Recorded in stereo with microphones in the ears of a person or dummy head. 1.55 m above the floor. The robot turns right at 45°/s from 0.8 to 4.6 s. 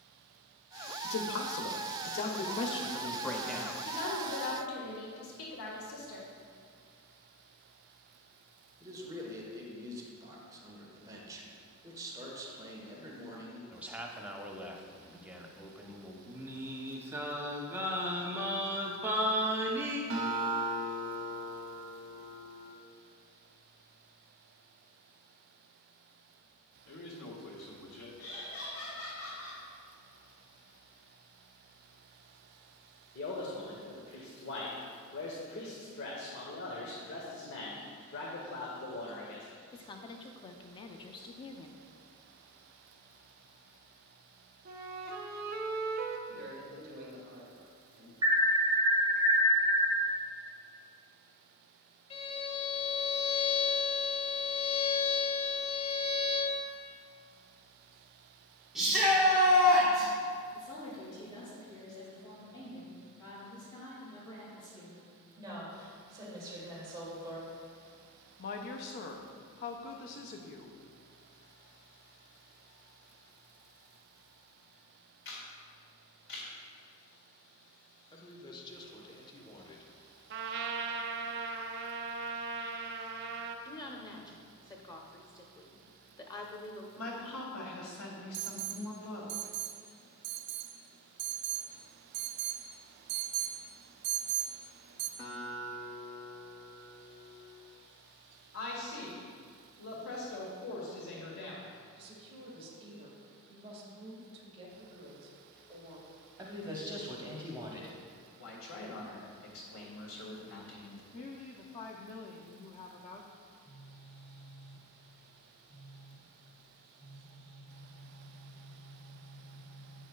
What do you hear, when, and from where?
1.0 s a man speaking: 70° left, 0.6 m; by 3.8 s 165° right, 0.6 m
3.9 s a woman speaking: 55° left, 1.4 m; by 6.3 s 90° left, 1.4 m
8.8 s a man speaking: 15° right (ahead or behind), 1.2 m
13.7 s a man speaking: 10° right (ahead or behind), 0.7 m
16.3 s singing: 10° right (ahead or behind), 0.7 m
20.1 s a guitar: 65° right (ahead or behind), 1.3 m
26.9 s a man speaking: 75° left (ahead or behind), 1.7 m
28.2 s laughter: 70° left (ahead or behind), 1.6 m
33.1 s a man speaking: 60° left (ahead or behind), 1.1 m
39.7 s a woman speaking: 25° left (ahead or behind), 0.5 m
44.6 s a flute: 50° right (ahead or behind), 0.6 m
46.3 s a man speaking: 50° right (ahead or behind), 2.5 m
48.2 s an alarm: 25° right (ahead or behind), 2.5 m
52.1 s a violin: 30° left (ahead or behind), 0.7 m
58.8 s a shout: centre (ahead or behind), 1.0 m
60.5 s a woman speaking: 25° left (ahead or behind), 2.5 m
65.4 s a woman speaking: 20° right (ahead or behind), 2.5 m
68.4 s a woman speaking: 50° left (ahead or behind), 0.6 m
75.2 s a camera shutter: 65° left (ahead or behind), 2.5 m
78.1 s a man speaking: 25° left (ahead or behind), 1.1 m
80.3 s a trumpet: 55° right (ahead or behind), 0.6 m
83.7 s a woman speaking: 20° left (ahead or behind), 0.8 m
87.0 s a woman speaking: 75° left (ahead or behind), 1.8 m
88.3 s an alarm: 60° right (ahead or behind), 0.7 m
95.2 s a guitar: 45° left (ahead or behind), 1.1 m
98.5 s a woman speaking: 70° left (ahead or behind), 1.3 m
102.0 s a woman speaking: 30° right (ahead or behind), 1.9 m
106.4 s a man speaking: 20° right (ahead or behind), 0.7 m
108.4 s a man speaking: 75° left (ahead or behind), 1.6 m
111.1 s a woman speaking: 30° left (ahead or behind), 0.5 m
113.4 s a phone buzzing: 60° left (ahead or behind), 2.5 m